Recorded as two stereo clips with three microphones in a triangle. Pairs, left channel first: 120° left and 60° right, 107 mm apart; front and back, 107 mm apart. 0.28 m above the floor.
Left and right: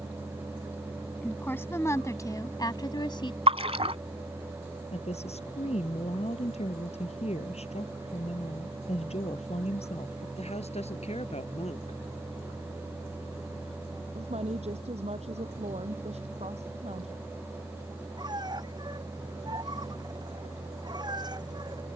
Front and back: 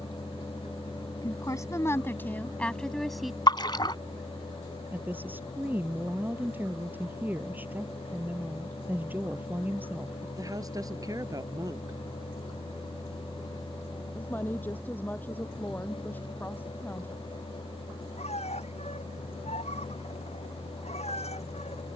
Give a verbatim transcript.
In the course of a month or two, after the receipt... At this, a scream, loud and terrible to hear, struck her memory as Joel flung himself. The house doesn't care about money. It's money just as much as it's Lauren pushed across the counter.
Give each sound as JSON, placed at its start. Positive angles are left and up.
{"t": 1.2, "sound": "a woman speaking", "azimuth_deg": 50}
{"t": 3.5, "sound": "a splash", "azimuth_deg": -45}
{"t": 4.9, "sound": "a woman speaking", "azimuth_deg": 105}
{"t": 10.4, "sound": "a woman speaking", "azimuth_deg": 125}
{"t": 14.2, "sound": "a woman speaking", "azimuth_deg": -75}
{"t": 18.2, "sound": "a squeak", "azimuth_deg": -10}